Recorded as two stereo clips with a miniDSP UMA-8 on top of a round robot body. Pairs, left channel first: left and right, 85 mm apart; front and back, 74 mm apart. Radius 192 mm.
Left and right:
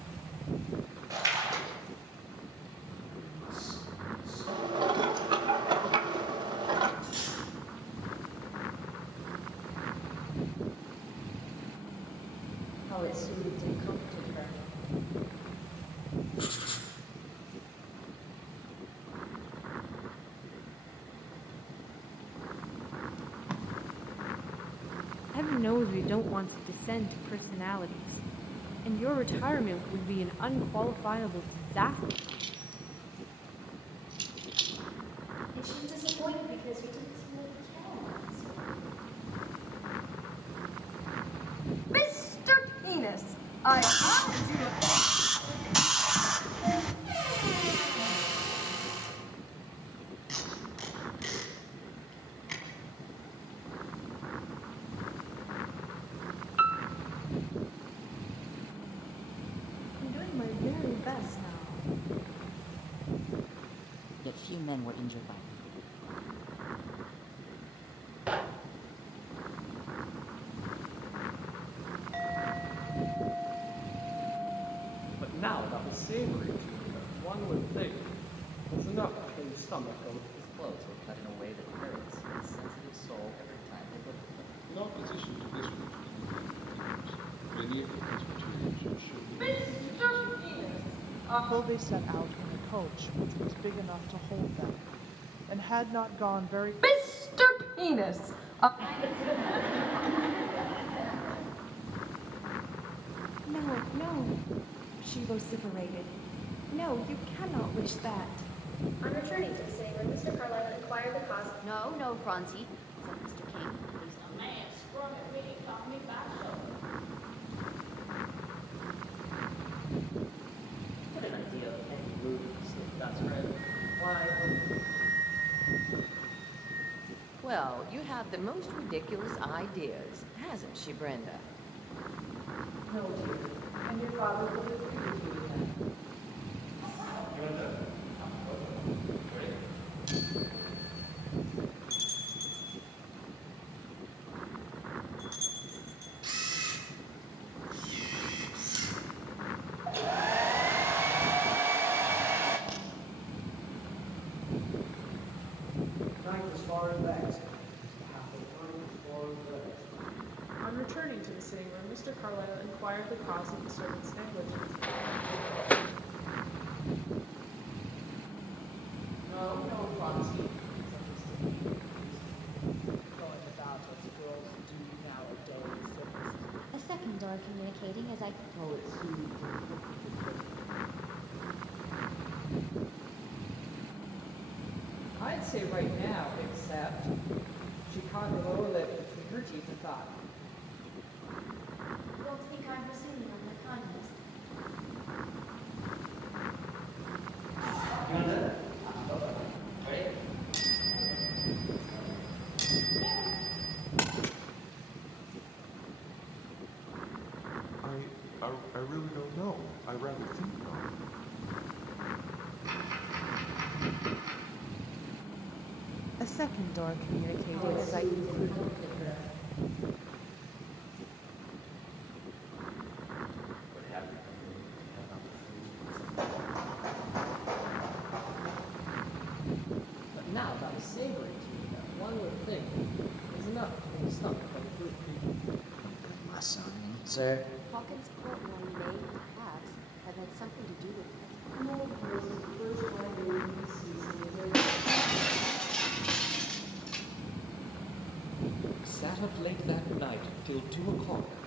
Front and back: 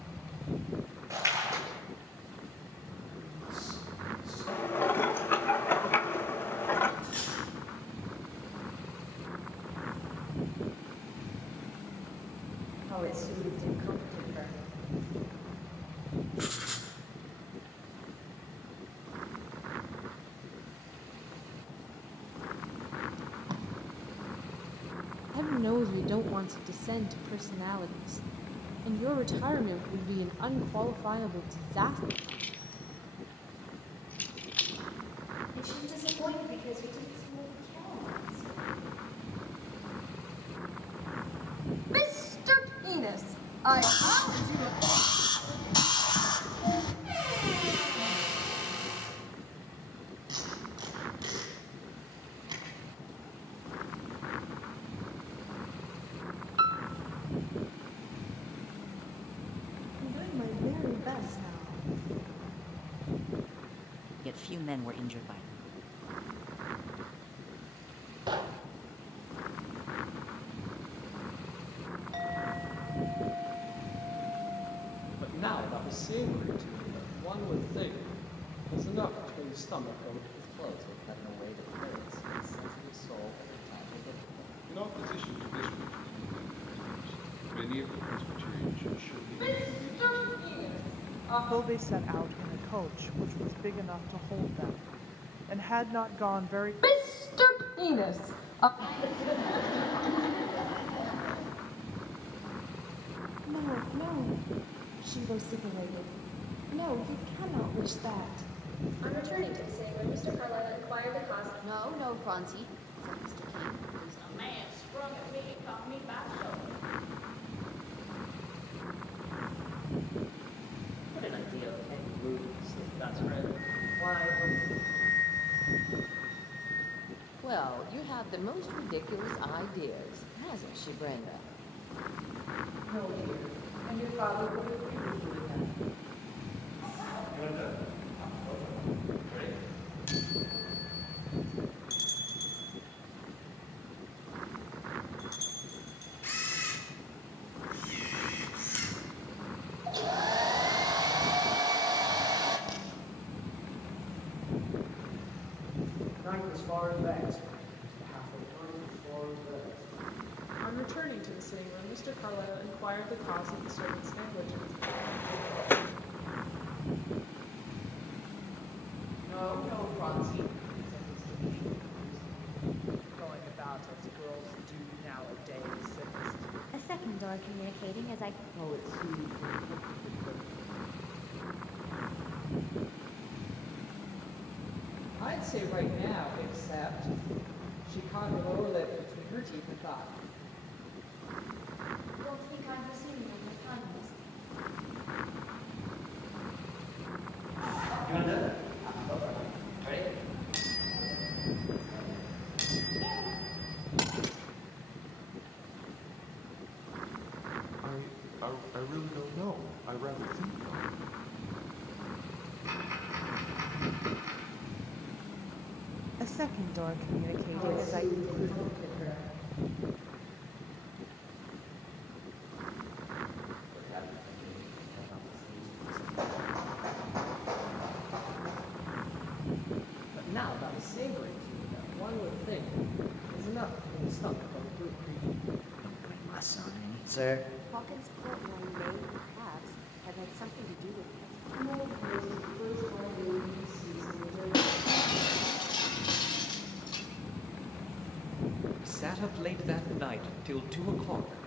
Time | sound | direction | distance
1.1 | a splash | 135° right | 4.5 m
2.9 | a man speaking | 100° right | 10 m
4.5 | dishes clattering | 60° right | 0.9 m
7.0 | cutlery clinking | 65° right | 5.5 m
12.9 | a woman speaking | 130° left | 3 m
16.4 | writing | 95° left | 2.5 m
23.2 | tape being pulled | 165° right | 1.4 m
25.3 | a woman speaking | 160° left | 0.8 m
32.1 | keys jangling | 70° right | 0.8 m
35.5 | a woman speaking | 45° right | 8.5 m
41.9 | a shout | 145° left | 0.8 m
43.7 | a scream | 5° right | 1.6 m
47.0 | a squeak | 105° right | 9 m
50.3 | tape being pulled | 170° left | 3.5 m
56.6 | a piano | 160° right | 0.5 m
60.0 | a woman speaking | 145° left | 2.5 m
64.2 | a man speaking | 100° left | 0.9 m
68.3 | knocking | 165° right | 0.9 m
72.1 | a clink | 155° right | 2.5 m
75.2 | a man speaking | 25° left | 2 m
80.4 | a man speaking | 10° right | 2.5 m
84.7 | a man speaking | 75° left | 2.5 m
89.4 | a shout | 15° right | 4.5 m
91.5 | a woman speaking | 125° right | 0.6 m
96.8 | a shout | straight ahead | 0.6 m
98.8 | laughter | 20° right | 3.5 m
103.5 | a woman speaking | 165° left | 1.7 m
109.0 | a woman speaking | 155° left | 4.5 m
111.6 | a woman speaking | 165° left | 1.4 m
114.2 | a woman speaking | 80° right | 7 m
121.2 | a man speaking | 35° left | 3.5 m
123.6 | a flute | 45° right | 8 m
127.4 | a woman speaking | 5° right | 1.2 m
132.8 | a woman speaking | 115° right | 9.5 m
136.8 | a bicycle bell | 60° right | 6.5 m
141.9 | a bell | 35° right | 4 m
146.2 | a camera shutter | 60° right | 2.5 m
149.9 | a hair dryer | 155° right | 1.0 m
152.7 | a crack | 160° right | 0.9 m
156.2 | a man speaking | 100° right | 7.5 m
158.5 | a man speaking | 125° right | 7 m
160.6 | a woman speaking | 35° right | 3 m
164.8 | a sliding door | 30° left | 0.7 m
169.2 | a woman speaking | 60° right | 8 m
173.2 | a woman speaking | 95° left | 1.6 m
176.7 | a woman speaking | 60° right | 1.8 m
178.6 | a woman speaking | 45° right | 1.3 m
185.2 | a woman speaking | 30° left | 2.5 m
192.2 | a woman speaking | 140° right | 7 m
197.6 | a bicycle bell | 110° right | 6.5 m
204.0 | crumpling | 155° left | 1.5 m
207.8 | a man speaking | 145° left | 1.7 m
212.7 | ticking | 135° right | 6 m
216.2 | a woman speaking | 140° left | 0.6 m
217.5 | a woman speaking | 40° right | 10 m
223.7 | a man speaking | 155° right | 8 m
226.2 | running footsteps | 140° right | 6 m
230.2 | a man speaking | 55° left | 1.6 m
235.8 | a man speaking | 60° left | 1.7 m
237.7 | a woman speaking | 130° right | 1.4 m
241.6 | a woman speaking | 125° right | 8 m
244.5 | breaking glass | 10° left | 0.9 m
248.8 | a man speaking | 100° left | 1.9 m